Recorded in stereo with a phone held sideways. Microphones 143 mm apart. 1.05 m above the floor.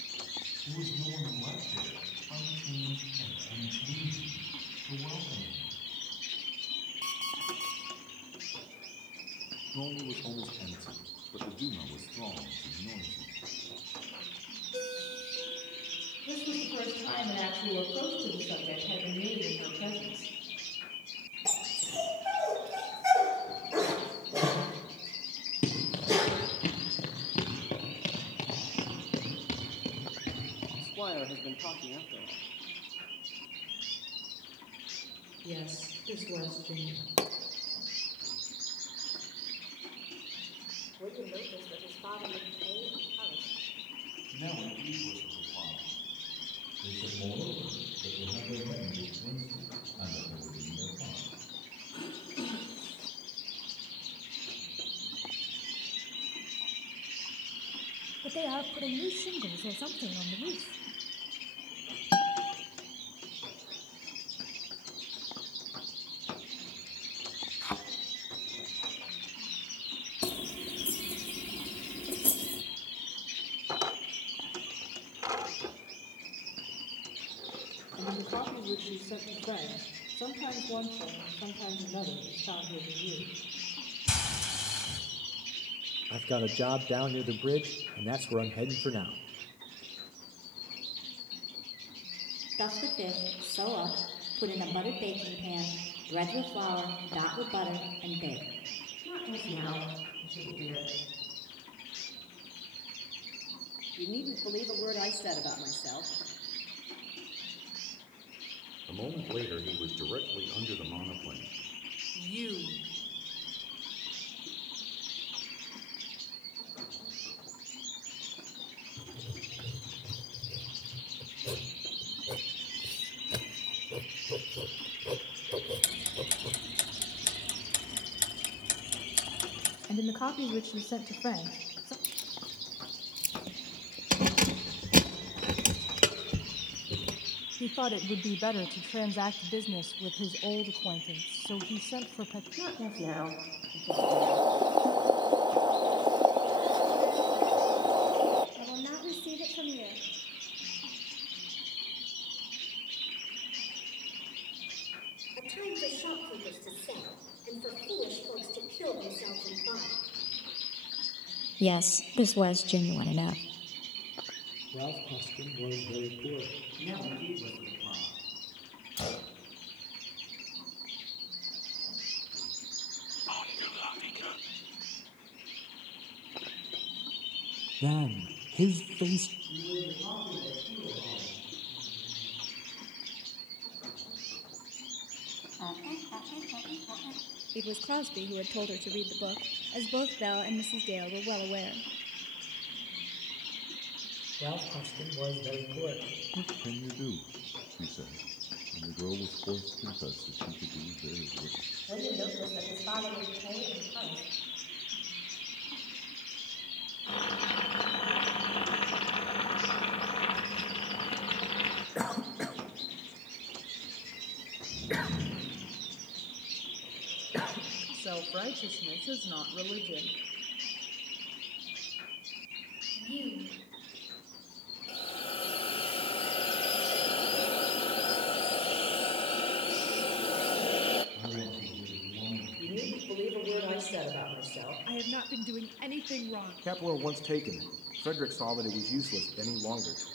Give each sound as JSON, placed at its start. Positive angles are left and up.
{"t": 0.7, "sound": "a man speaking", "side_deg": 5, "distance_m": 8.5}
{"t": 7.0, "sound": "an alarm clock", "side_deg": -85, "distance_m": 4.5}
{"t": 9.7, "sound": "a man speaking", "side_deg": 35, "distance_m": 2.5}
{"t": 14.7, "sound": "a ringtone", "side_deg": -45, "distance_m": 2.5}
{"t": 16.3, "sound": "a woman speaking", "side_deg": 50, "distance_m": 7.0}
{"t": 21.4, "sound": "a dog barking", "side_deg": -25, "distance_m": 8.0}
{"t": 25.6, "sound": "running footsteps", "side_deg": 65, "distance_m": 6.0}
{"t": 30.8, "sound": "a man speaking", "side_deg": 35, "distance_m": 2.5}
{"t": 35.4, "sound": "a woman speaking", "side_deg": -85, "distance_m": 3.0}
{"t": 37.2, "sound": "a pop", "side_deg": -60, "distance_m": 0.9}
{"t": 41.0, "sound": "a woman speaking", "side_deg": -25, "distance_m": 4.5}
{"t": 44.3, "sound": "a woman speaking", "side_deg": 50, "distance_m": 6.0}
{"t": 46.8, "sound": "a man speaking", "side_deg": -75, "distance_m": 6.0}
{"t": 51.9, "sound": "throat clearing", "side_deg": 35, "distance_m": 1.7}
{"t": 58.2, "sound": "a woman speaking", "side_deg": -15, "distance_m": 1.3}
{"t": 62.1, "sound": "a guitar", "side_deg": 35, "distance_m": 1.1}
{"t": 67.6, "sound": "a thud", "side_deg": 15, "distance_m": 1.4}
{"t": 70.2, "sound": "keys jangling", "side_deg": 15, "distance_m": 1.6}
{"t": 73.7, "sound": "a drawer", "side_deg": -25, "distance_m": 0.8}
{"t": 78.0, "sound": "a woman speaking", "side_deg": 50, "distance_m": 3.0}
{"t": 84.1, "sound": "frying", "side_deg": -5, "distance_m": 4.5}
{"t": 86.1, "sound": "a man speaking", "side_deg": -40, "distance_m": 1.0}
{"t": 92.6, "sound": "a woman speaking", "side_deg": -70, "distance_m": 2.5}
{"t": 99.0, "sound": "a woman speaking", "side_deg": 35, "distance_m": 9.5}
{"t": 104.0, "sound": "a woman speaking", "side_deg": 80, "distance_m": 2.5}
{"t": 108.9, "sound": "a man speaking", "side_deg": -20, "distance_m": 2.5}
{"t": 112.2, "sound": "a woman speaking", "side_deg": 0, "distance_m": 2.5}
{"t": 119.0, "sound": "writing", "side_deg": -35, "distance_m": 0.9}
{"t": 125.8, "sound": "ticking", "side_deg": 75, "distance_m": 1.4}
{"t": 129.9, "sound": "a woman speaking", "side_deg": 30, "distance_m": 2.0}
{"t": 132.0, "sound": "keys jangling", "side_deg": -80, "distance_m": 0.9}
{"t": 137.6, "sound": "a woman speaking", "side_deg": 30, "distance_m": 0.6}
{"t": 142.6, "sound": "a woman speaking", "side_deg": -20, "distance_m": 2.5}
{"t": 143.9, "sound": "boiling", "side_deg": -35, "distance_m": 0.6}
{"t": 148.6, "sound": "a woman speaking", "side_deg": -70, "distance_m": 2.5}
{"t": 155.4, "sound": "a woman speaking", "side_deg": 80, "distance_m": 5.0}
{"t": 161.6, "sound": "a woman speaking", "side_deg": 45, "distance_m": 0.7}
{"t": 164.7, "sound": "a man speaking", "side_deg": 65, "distance_m": 2.5}
{"t": 166.8, "sound": "a woman speaking", "side_deg": -60, "distance_m": 8.5}
{"t": 169.0, "sound": "a gunshot", "side_deg": 45, "distance_m": 1.2}
{"t": 173.3, "sound": "whispering", "side_deg": 45, "distance_m": 0.8}
{"t": 177.8, "sound": "a man speaking", "side_deg": -45, "distance_m": 0.8}
{"t": 179.5, "sound": "a man speaking", "side_deg": -30, "distance_m": 10.0}
{"t": 185.6, "sound": "a squeak", "side_deg": 20, "distance_m": 2.0}
{"t": 187.6, "sound": "a woman speaking", "side_deg": -75, "distance_m": 0.7}
{"t": 194.4, "sound": "a man speaking", "side_deg": -20, "distance_m": 4.5}
{"t": 196.3, "sound": "a man speaking", "side_deg": 30, "distance_m": 1.2}
{"t": 201.9, "sound": "a woman speaking", "side_deg": 0, "distance_m": 7.0}
{"t": 207.1, "sound": "boiling", "side_deg": 45, "distance_m": 1.9}
{"t": 211.9, "sound": "a cough", "side_deg": 0, "distance_m": 1.3}
{"t": 217.9, "sound": "a woman speaking", "side_deg": -35, "distance_m": 1.9}
{"t": 222.9, "sound": "a woman speaking", "side_deg": 10, "distance_m": 6.0}
{"t": 224.9, "sound": "a hiss", "side_deg": 45, "distance_m": 0.8}
{"t": 231.2, "sound": "a man speaking", "side_deg": -75, "distance_m": 8.0}
{"t": 232.6, "sound": "a woman speaking", "side_deg": -60, "distance_m": 4.0}
{"t": 234.9, "sound": "a woman speaking", "side_deg": -80, "distance_m": 1.3}
{"t": 236.7, "sound": "a man speaking", "side_deg": -20, "distance_m": 1.3}